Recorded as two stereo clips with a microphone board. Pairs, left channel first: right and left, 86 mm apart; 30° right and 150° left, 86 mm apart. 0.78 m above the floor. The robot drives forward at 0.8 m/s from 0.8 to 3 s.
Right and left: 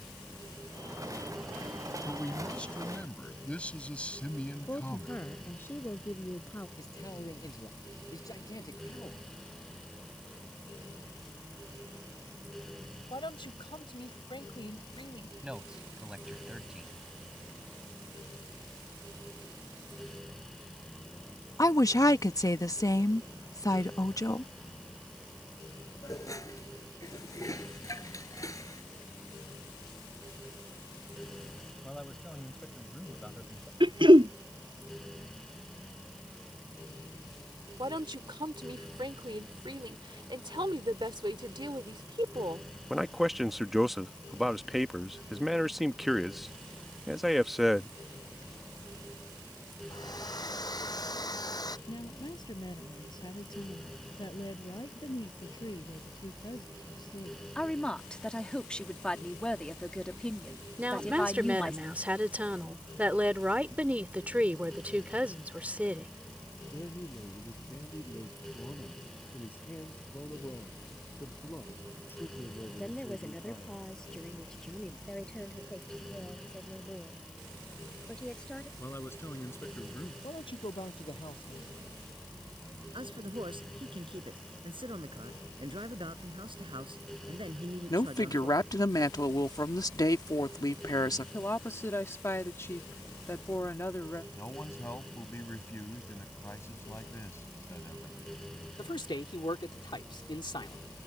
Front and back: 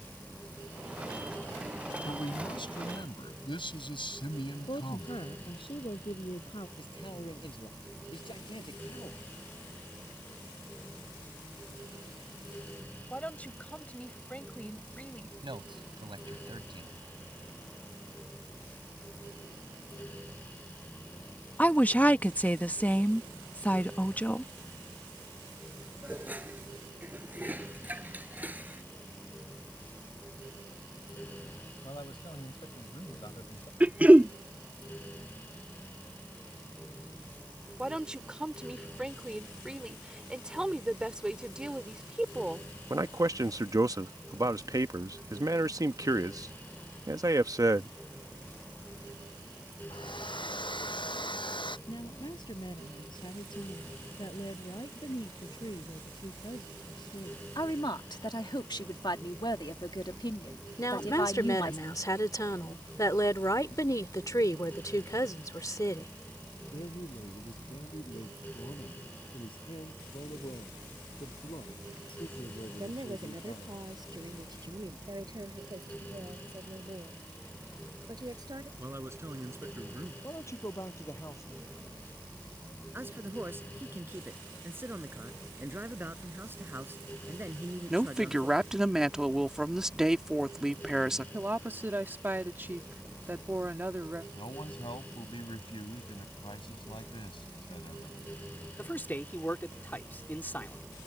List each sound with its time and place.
2.0 s a man speaking: 15° right
4.7 s a woman speaking: 25° right
6.8 s a man speaking: 45° right
13.1 s a woman speaking: 100° right
15.4 s a man speaking: 170° left
21.6 s a woman speaking: 90° right
26.0 s dishes clattering: 140° right
31.8 s a man speaking: 10° right
33.8 s throat clearing: 80° left
37.8 s a woman speaking: 70° left
42.9 s a man speaking: 175° left
49.9 s a hair dryer: 50° right
51.9 s a woman speaking: 60° right
57.5 s a woman speaking: 15° right
60.8 s a woman speaking: 15° left
66.7 s a man speaking: 25° right
72.8 s a woman speaking: 175° right
75.1 s a woman speaking: 170° right
78.8 s a man speaking: 150° right
80.2 s a man speaking: 85° right
82.9 s a man speaking: 85° left
87.9 s a woman speaking: 125° right
91.3 s a woman speaking: 145° right
94.3 s a man speaking: 30° right
98.8 s a man speaking: 95° right